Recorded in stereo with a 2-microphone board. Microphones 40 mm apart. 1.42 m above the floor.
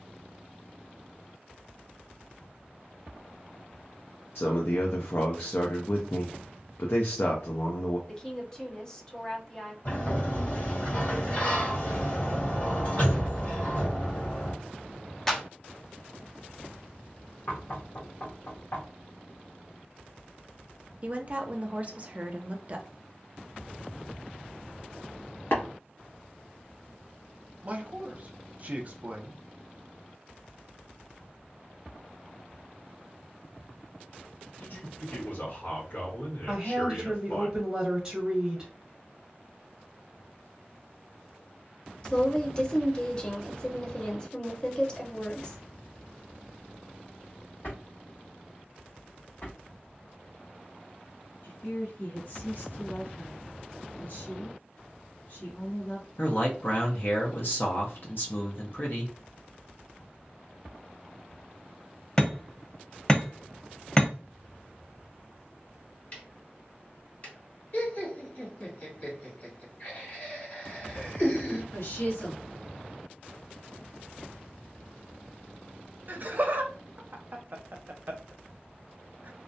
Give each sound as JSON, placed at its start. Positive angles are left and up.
{"t": 4.3, "sound": "a man speaking", "side_deg": 75, "distance_m": 0.5}
{"t": 8.1, "sound": "a woman speaking", "side_deg": 20, "distance_m": 0.8}
{"t": 9.8, "sound": "a sliding door", "side_deg": 50, "distance_m": 1.8}
{"t": 15.3, "sound": "a clap", "side_deg": 10, "distance_m": 0.6}
{"t": 17.5, "sound": "knocking", "side_deg": 45, "distance_m": 0.8}
{"t": 21.0, "sound": "a woman speaking", "side_deg": -35, "distance_m": 0.5}
{"t": 25.5, "sound": "tapping", "side_deg": 70, "distance_m": 1.0}
{"t": 27.6, "sound": "a man speaking", "side_deg": -40, "distance_m": 0.6}
{"t": 34.6, "sound": "a man speaking", "side_deg": 75, "distance_m": 1.3}
{"t": 36.5, "sound": "a woman speaking", "side_deg": -20, "distance_m": 0.8}
{"t": 42.0, "sound": "a woman speaking", "side_deg": 20, "distance_m": 0.8}
{"t": 47.6, "sound": "a drawer", "side_deg": 55, "distance_m": 1.5}
{"t": 51.4, "sound": "a woman speaking", "side_deg": 45, "distance_m": 1.3}
{"t": 56.2, "sound": "a man speaking", "side_deg": 55, "distance_m": 0.6}
{"t": 62.2, "sound": "hammering", "side_deg": 25, "distance_m": 0.9}
{"t": 66.1, "sound": "ticking", "side_deg": 35, "distance_m": 0.8}
{"t": 67.7, "sound": "laughter", "side_deg": 50, "distance_m": 1.2}
{"t": 71.7, "sound": "a woman speaking", "side_deg": 85, "distance_m": 1.2}
{"t": 76.1, "sound": "laughter", "side_deg": -50, "distance_m": 0.5}